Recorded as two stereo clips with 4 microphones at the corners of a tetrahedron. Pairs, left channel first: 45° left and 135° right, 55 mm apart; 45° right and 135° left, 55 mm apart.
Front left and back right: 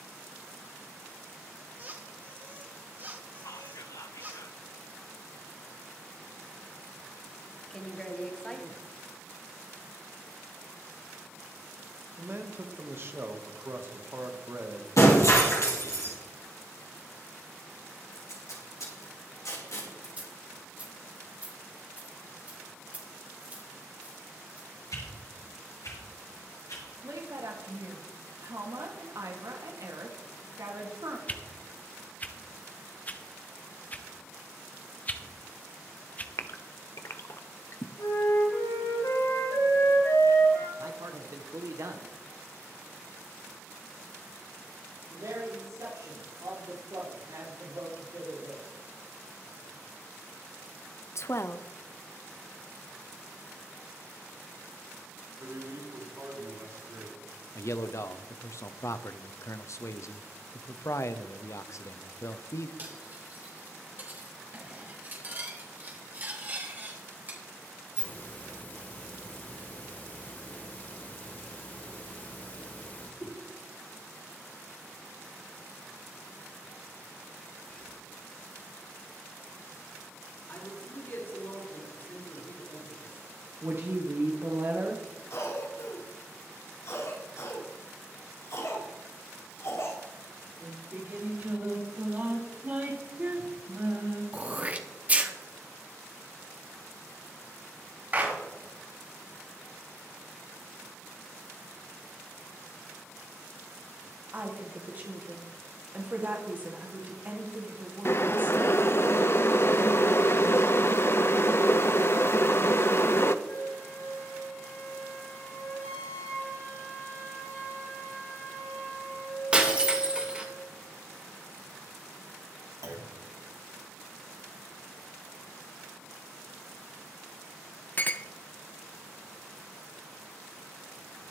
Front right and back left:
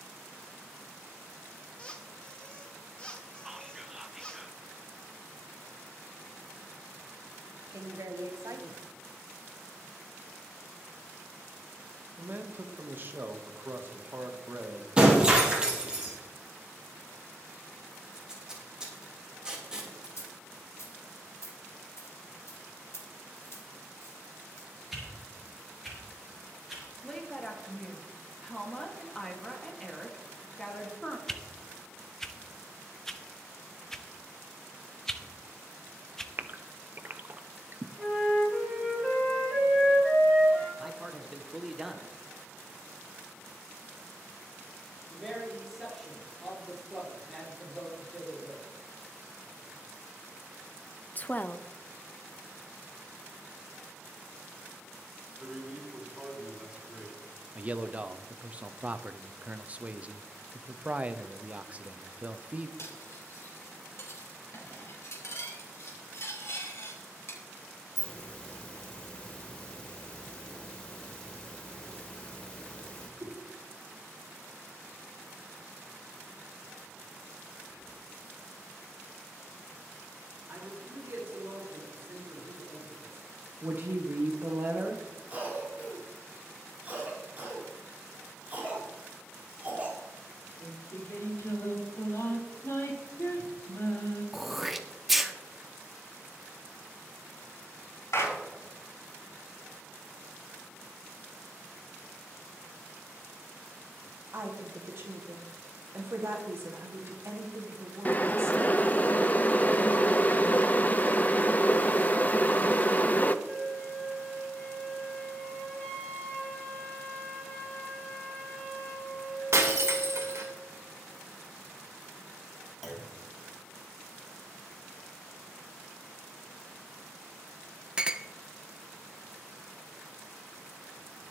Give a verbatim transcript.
Getting very excited. The man took from the shelf a crust of hard bread. Late that afternoon, Helma and Ivra and Eric gathered ferns. Fully done. The very inception of the struggle has been brought together with. Twelve. A yellow dog, the personal property of Colonel Swayze, the proprietor of the Occidental Film Theater. Would he read the letter? It's beginning to look a lot like Christmas. I can take the children, and for that reason I would do anything in the world.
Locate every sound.
1.8 s a squeak: 105° right, 1.4 m
3.5 s whispering: 50° left, 1.0 m
7.7 s a woman speaking: 125° left, 1.5 m
12.2 s a man speaking: 175° right, 1.5 m
15.0 s breaking glass: 65° left, 4 m
18.1 s tape being pulled: 60° left, 4.5 m
20.2 s a dropped coin: 70° right, 3 m
24.9 s a whoosh: 50° left, 5.5 m
27.0 s a woman speaking: 125° right, 2.5 m
31.3 s a whoosh: 30° left, 0.9 m
36.4 s a gasp: 80° left, 0.7 m
38.0 s a flute: 50° left, 4.5 m
40.8 s a man speaking: 140° right, 1.4 m
45.1 s a man speaking: 135° right, 5 m
51.1 s a woman speaking: 10° left, 0.6 m
55.4 s a man speaking: 155° right, 3 m
57.5 s a man speaking: 70° left, 0.6 m
62.8 s cutlery clinking: 80° right, 3.5 m
68.0 s a hiss: 10° left, 1.5 m
73.2 s a whoosh: 90° left, 5.5 m
77.7 s whispering: 105° left, 4.5 m
80.5 s a man speaking: 90° left, 5.5 m
83.6 s a woman speaking: 175° right, 1.1 m
85.3 s a cough: 75° left, 5.5 m
90.6 s singing: 80° right, 5.5 m
94.3 s throat clearing: 145° right, 1.0 m
98.1 s a clap: 75° right, 6 m
104.3 s a woman speaking: 170° left, 2.5 m
108.0 s boiling: 10° left, 0.6 m
113.5 s a flute: 15° left, 4.5 m
119.5 s breaking glass: 160° left, 2.5 m
122.8 s a clunk: 140° right, 2 m
128.0 s a clink: 75° left, 0.6 m